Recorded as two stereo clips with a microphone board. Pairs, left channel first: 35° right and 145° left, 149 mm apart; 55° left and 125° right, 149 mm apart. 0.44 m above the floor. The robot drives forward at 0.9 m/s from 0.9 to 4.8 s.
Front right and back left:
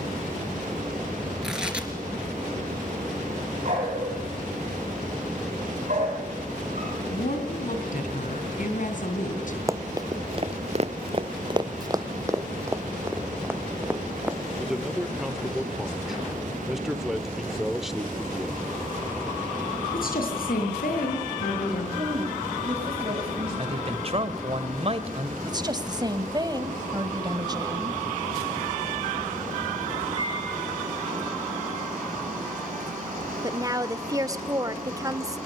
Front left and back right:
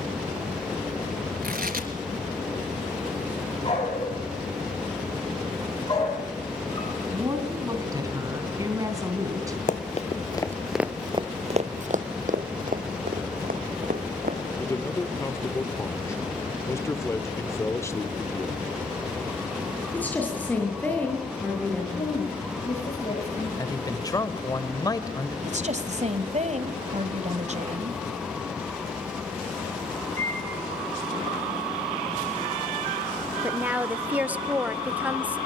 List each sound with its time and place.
1.4 s tearing paper: 125° right, 3 m; by 1.9 s 135° right, 3 m
3.6 s a dog barking: 105° left, 6.5 m; by 7.0 s 110° left, 7 m
7.1 s a woman speaking: 60° right, 3.5 m
9.7 s running footsteps: 80° left, 0.8 m; by 14.4 s 135° right, 2.5 m
14.6 s a man speaking: 60° left, 0.8 m
19.9 s a woman speaking: 25° right, 7 m
21.9 s a woman speaking: 100° left, 9 m
23.6 s a man speaking: 115° left, 1.4 m
25.4 s a woman speaking: 155° right, 1.8 m
30.2 s a microwave: 155° right, 5 m
33.4 s a woman speaking: 170° left, 0.8 m